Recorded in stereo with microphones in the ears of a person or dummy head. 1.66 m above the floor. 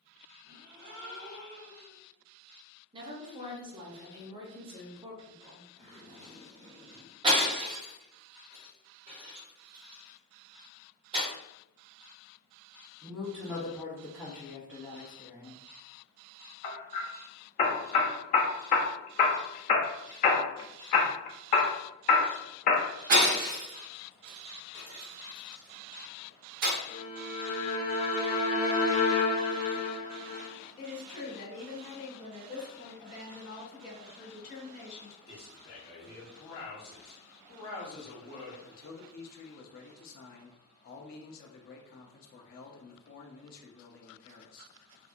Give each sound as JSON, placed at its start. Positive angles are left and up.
{"t": 0.4, "sound": "a gasp", "side_deg": -25, "distance_m": 0.9}
{"t": 2.9, "sound": "a woman speaking", "side_deg": -25, "distance_m": 0.8}
{"t": 5.8, "sound": "a zipper", "side_deg": -25, "distance_m": 1.5}
{"t": 7.2, "sound": "breaking glass", "side_deg": -20, "distance_m": 1.0}
{"t": 13.0, "sound": "a woman speaking", "side_deg": 0, "distance_m": 0.7}
{"t": 16.6, "sound": "hammering", "side_deg": 35, "distance_m": 0.5}
{"t": 23.1, "sound": "breaking glass", "side_deg": -50, "distance_m": 1.2}
{"t": 26.9, "sound": "a violin", "side_deg": 35, "distance_m": 0.6}
{"t": 30.8, "sound": "a woman speaking", "side_deg": 50, "distance_m": 1.9}
{"t": 35.3, "sound": "a man speaking", "side_deg": 45, "distance_m": 1.2}
{"t": 38.6, "sound": "a man speaking", "side_deg": 50, "distance_m": 0.6}